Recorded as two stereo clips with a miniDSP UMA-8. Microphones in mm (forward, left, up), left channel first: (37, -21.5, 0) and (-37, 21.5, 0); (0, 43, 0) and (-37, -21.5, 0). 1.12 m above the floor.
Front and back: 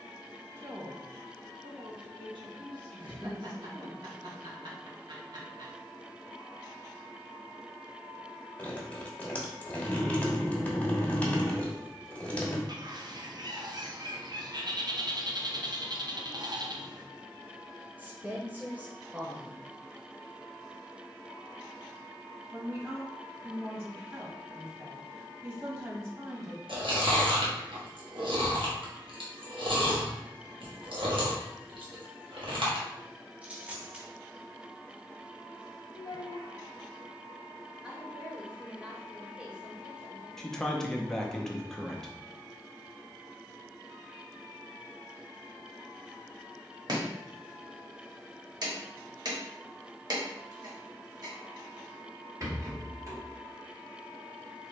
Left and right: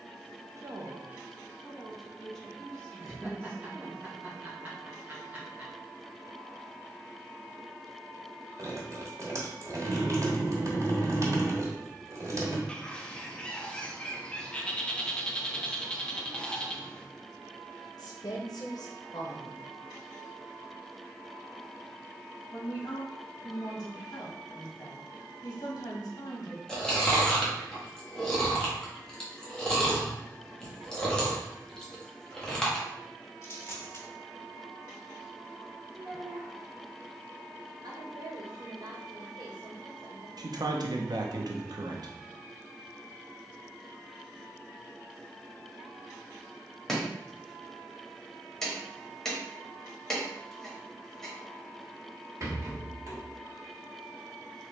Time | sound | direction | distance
0.6 | a woman speaking | 155° right | 0.8 m
3.0 | laughter | 175° left | 1.4 m
8.6 | dripping | 100° right | 1.2 m
12.7 | a bird | 135° left | 0.5 m
18.0 | a woman speaking | 80° left | 0.8 m
22.5 | a woman speaking | 90° left | 1.4 m
26.7 | chewing | 140° left | 1.2 m
33.4 | a dropped coin | 80° left | 0.8 m
35.9 | a child speaking | 35° right | 0.9 m
37.8 | a woman speaking | 135° right | 1.2 m
40.4 | a man speaking | 115° right | 0.7 m
46.9 | chopping | 140° left | 1.3 m
52.4 | a rattle | 165° right | 1.7 m